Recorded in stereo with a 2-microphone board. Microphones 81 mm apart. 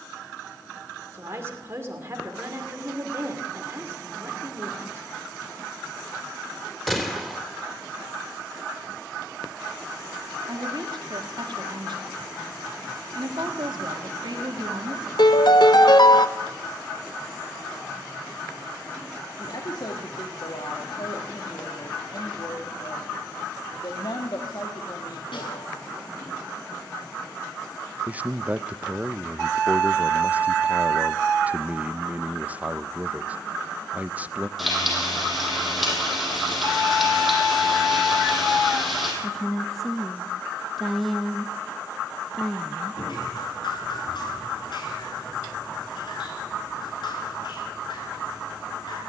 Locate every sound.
1.1 s a woman speaking: 30° right (ahead or behind), 2.5 m
6.9 s a gunshot: 5° left (ahead or behind), 3 m
10.5 s a woman speaking: 70° right (ahead or behind), 2 m
15.2 s a piano: 60° left (ahead or behind), 1.0 m
19.4 s a woman speaking: 65° left (ahead or behind), 2 m
25.3 s a snare drum: 85° left, 7 m
28.1 s a man speaking: 20° right (ahead or behind), 0.5 m
34.6 s frying: centre (ahead or behind), 5 m
39.2 s a woman speaking: centre (ahead or behind), 0.9 m
43.0 s dripping: 65° left (ahead or behind), 6 m